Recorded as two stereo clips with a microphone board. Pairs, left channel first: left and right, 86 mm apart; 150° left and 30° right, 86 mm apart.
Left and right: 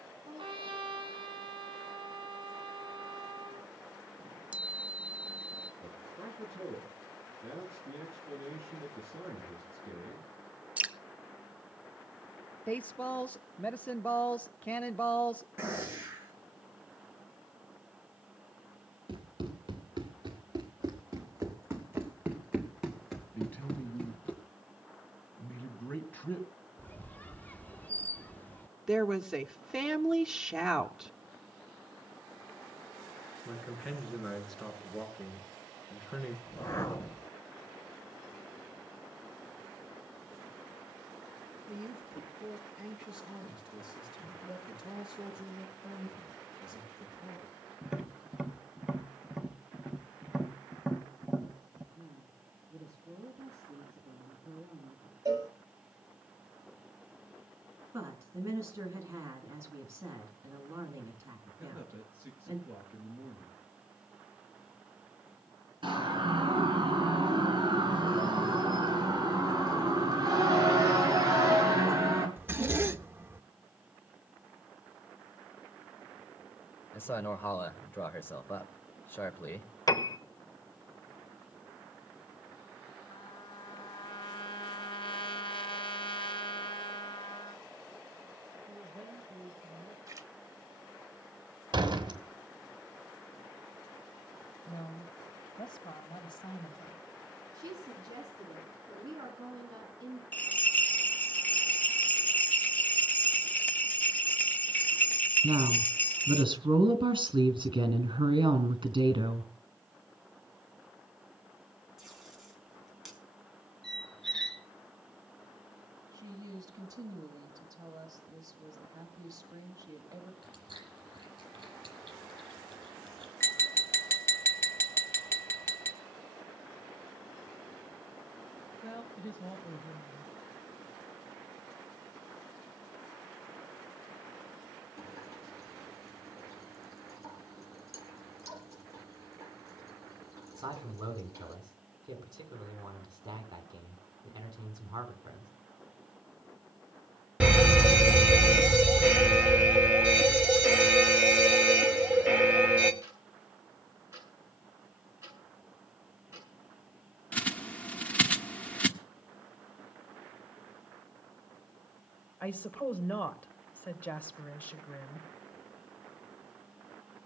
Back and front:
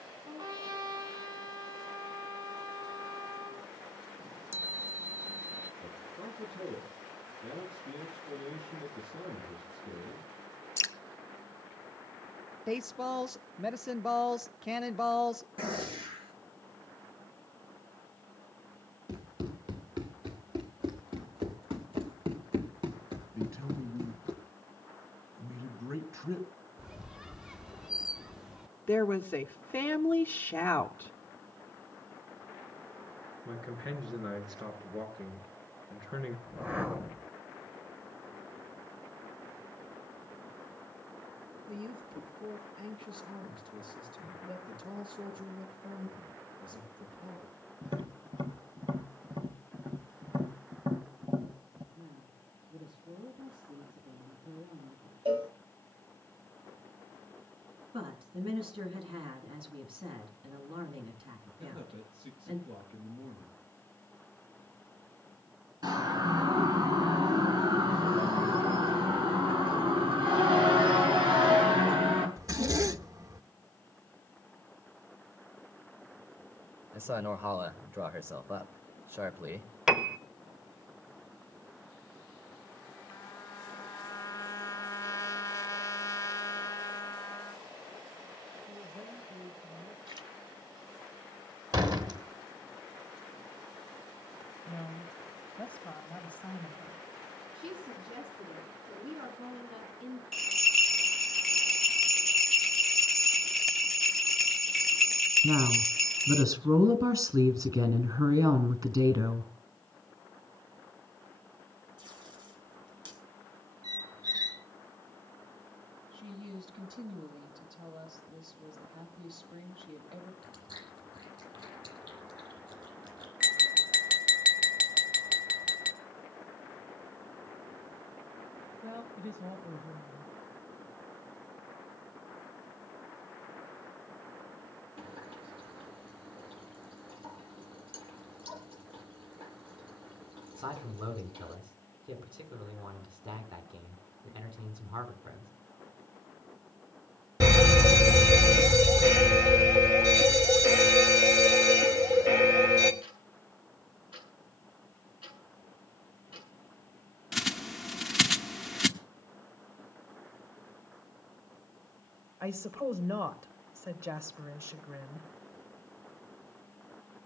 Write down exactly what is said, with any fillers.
Krakatoa. That's the explanation that the scientists gave. Baseballs, medicine balls, cannonballs. They tell me we made a great trip. There was a family shout. My companions and I stopped walking and turning. We used to pour anxious hearts to assist him to let the tall soldier make friends as if to call. Now, let us roll up our sleeves again and go on. But the minister had had, as we have said, an alarming attack of gout. At six o'clock in the morning. I saw Norhala draw herself up, sharply. No, thus far not a sign of her. She suggested it, but we are growing up in... Now, let us roll up our sleeves again and hurry on with the dado. She used continually to tell us this was the happiest spring she had ever... Well, it is all over now. Aside from loathing Phyllis, Kip particularly wanted to stag that game and entertain some Harvard friends. I suppose not, said Jasper in chagrin.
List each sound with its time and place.
0.3 s a trumpet: 70° right, 5.5 m
4.2 s a chime: 40° right, 0.7 m
5.8 s a man speaking: 30° right, 6.5 m
10.8 s dripping: 160° right, 0.8 m
12.7 s a woman speaking: 50° left, 0.8 m
15.6 s a gunshot: 25° right, 10 m
19.1 s running footsteps: 70° right, 3.5 m; by 24.3 s 20° left, 3 m
23.3 s a man speaking: 20° left, 3.5 m
26.8 s a squeak: 45° left, 0.5 m
28.9 s a woman speaking: 165° right, 0.8 m
33.5 s a man speaking: 5° left, 7 m
36.5 s a whoosh: 40° left, 1.6 m
41.7 s a man speaking: 10° right, 8 m
47.8 s tapping: 5° right, 2.5 m
52.0 s a woman speaking: 35° right, 5 m
55.2 s a cowbell: 35° right, 6.5 m
57.9 s a woman speaking: 35° right, 6 m
61.6 s a man speaking: 25° right, 7.5 m
65.8 s a siren: 70° right, 7.5 m; by 72.3 s 35° right, 8.5 m
72.4 s a zipper: 45° right, 0.9 m
76.9 s a man speaking: 30° left, 1.6 m
79.9 s a piano: 50° left, 1.1 m
83.1 s a trumpet: 95° left, 1.7 m
88.7 s a man speaking: 15° right, 8.5 m
90.1 s a splash: 40° right, 1.9 m
91.7 s a door slam: 65° right, 3 m
94.7 s a woman speaking: 80° left, 2 m
97.5 s a woman speaking: 45° right, 5 m
100.3 s a bell: 70° left, 0.9 m
105.4 s a woman speaking: 75° right, 4 m
112.0 s tape being pulled: straight ahead, 5.5 m
113.8 s a squeak: 10° left, 1.3 m
116.1 s a woman speaking: 45° right, 2.5 m
120.4 s chewing: 60° right, 8 m
123.4 s tapping: 40° left, 1.9 m
128.8 s a woman speaking: 25° left, 2 m
135.0 s a running tap: 35° right, 8.5 m
140.6 s a man speaking: 50° right, 5.5 m
147.4 s a fire alarm: 20° right, 3 m
153.0 s ticking: 30° right, 7.5 m
157.3 s a bird: 55° left, 1.0 m
162.4 s a woman speaking: 25° left, 2.5 m